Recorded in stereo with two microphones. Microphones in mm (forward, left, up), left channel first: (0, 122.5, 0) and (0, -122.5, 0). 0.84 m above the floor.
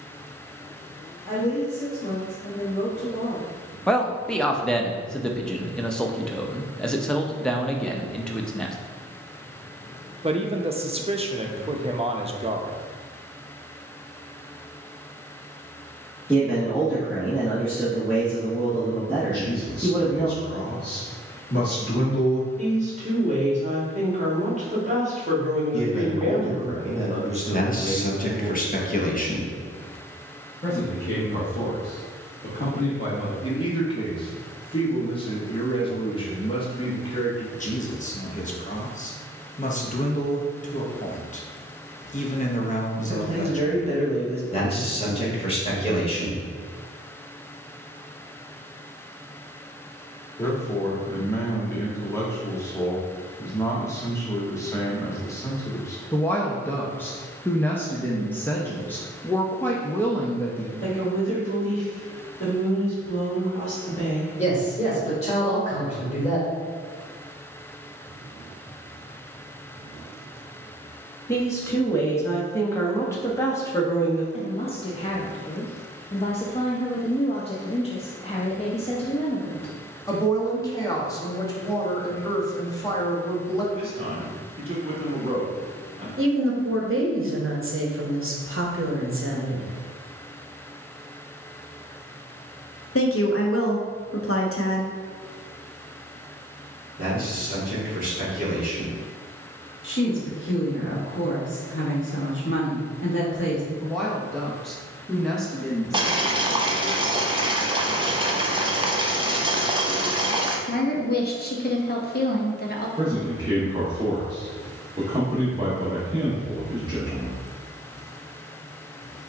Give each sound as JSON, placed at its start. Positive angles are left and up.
{"t": 1.3, "sound": "a woman speaking", "side_deg": 45, "distance_m": 1.8}
{"t": 3.9, "sound": "a man speaking", "side_deg": 5, "distance_m": 0.5}
{"t": 10.2, "sound": "a man speaking", "side_deg": -25, "distance_m": 0.5}
{"t": 16.3, "sound": "a man speaking", "side_deg": 5, "distance_m": 1.4}
{"t": 19.3, "sound": "a man speaking", "side_deg": 50, "distance_m": 1.7}
{"t": 22.6, "sound": "a woman speaking", "side_deg": -30, "distance_m": 1.6}
{"t": 25.7, "sound": "a man speaking", "side_deg": -10, "distance_m": 1.1}
{"t": 27.5, "sound": "a man speaking", "side_deg": 35, "distance_m": 0.9}
{"t": 30.6, "sound": "a man speaking", "side_deg": 40, "distance_m": 1.3}
{"t": 33.4, "sound": "a man speaking", "side_deg": 20, "distance_m": 1.1}
{"t": 37.6, "sound": "a man speaking", "side_deg": 30, "distance_m": 0.8}
{"t": 43.0, "sound": "a man speaking", "side_deg": -25, "distance_m": 1.1}
{"t": 44.5, "sound": "a man speaking", "side_deg": 25, "distance_m": 1.5}
{"t": 50.4, "sound": "a man speaking", "side_deg": 10, "distance_m": 1.3}
{"t": 56.1, "sound": "a woman speaking", "side_deg": 10, "distance_m": 0.5}
{"t": 60.8, "sound": "a woman speaking", "side_deg": 55, "distance_m": 2.0}
{"t": 64.4, "sound": "a man speaking", "side_deg": 30, "distance_m": 2.0}
{"t": 71.3, "sound": "a woman speaking", "side_deg": 10, "distance_m": 1.1}
{"t": 74.3, "sound": "a woman speaking", "side_deg": 25, "distance_m": 0.6}
{"t": 80.1, "sound": "a woman speaking", "side_deg": 15, "distance_m": 1.1}
{"t": 83.7, "sound": "a man speaking", "side_deg": -25, "distance_m": 1.4}
{"t": 86.2, "sound": "a woman speaking", "side_deg": -60, "distance_m": 0.9}
{"t": 93.0, "sound": "a woman speaking", "side_deg": 65, "distance_m": 0.8}
{"t": 97.0, "sound": "a man speaking", "side_deg": -35, "distance_m": 1.7}
{"t": 99.8, "sound": "a woman speaking", "side_deg": 50, "distance_m": 1.5}
{"t": 103.8, "sound": "a woman speaking", "side_deg": 0, "distance_m": 1.1}
{"t": 105.9, "sound": "boiling", "side_deg": -20, "distance_m": 0.6}
{"t": 110.7, "sound": "a woman speaking", "side_deg": 40, "distance_m": 0.8}
{"t": 113.0, "sound": "a man speaking", "side_deg": -15, "distance_m": 1.1}